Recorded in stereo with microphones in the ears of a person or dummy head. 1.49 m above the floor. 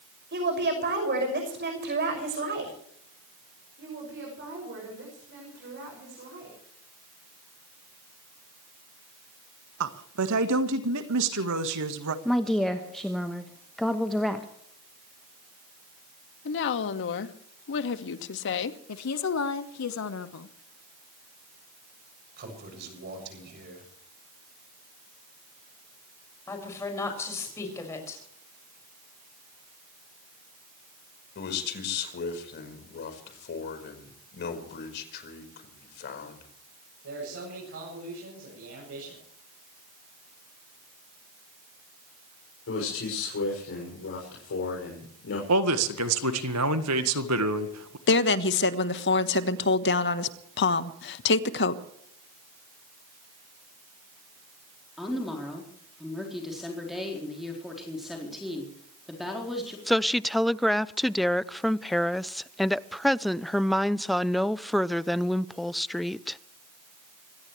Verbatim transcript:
He will be a byword amidst men throughout his life. He will be a byword amidst men throughout his life. Ah, but I don't admit Mister Rozier's right. My dear, she murmured, God will direct. And now, Eleanor, what have you to say? If he is alive, he is honorable. Comfort is wanting here. I prefer not to speak of it. It was too swift and rough to ford, and no bridge tree could be found. There are so many convolutions of the ambition. It was too swift and rough to ford, and no... All this against which he now invades so bitterly. There then, he said, when the florins had been told down on his palm, take the coat. On the morrow, a murky December day in the year fourteen seventeen, the battle was... So she telegraphed to Derek from Paris, and at present her mind saw no further than Wimpole Street.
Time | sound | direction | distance
0.3 | a woman speaking | 45° right (ahead or behind) | 6 m
3.8 | a woman speaking | 50° right (ahead or behind) | 6.5 m
9.8 | a woman speaking | 70° right (ahead or behind) | 1.5 m
12.2 | a woman speaking | centre (ahead or behind) | 1.1 m
16.4 | a woman speaking | 70° left (ahead or behind) | 1.8 m
18.9 | a woman speaking | 75° left (ahead or behind) | 1.2 m
22.4 | a man speaking | 55° right (ahead or behind) | 7.5 m
26.5 | a woman speaking | 20° left (ahead or behind) | 6.5 m
31.4 | a man speaking | 65° left (ahead or behind) | 5 m
37.0 | a man speaking | 75° right (ahead or behind) | 8.5 m
42.7 | a man speaking | 80° left | 6.5 m
45.5 | a man speaking | 80° right | 1.5 m
48.1 | a woman speaking | 70° left (ahead or behind) | 1.2 m
55.0 | a woman speaking | 5° left (ahead or behind) | 3.5 m
59.9 | a woman speaking | 5° left (ahead or behind) | 0.5 m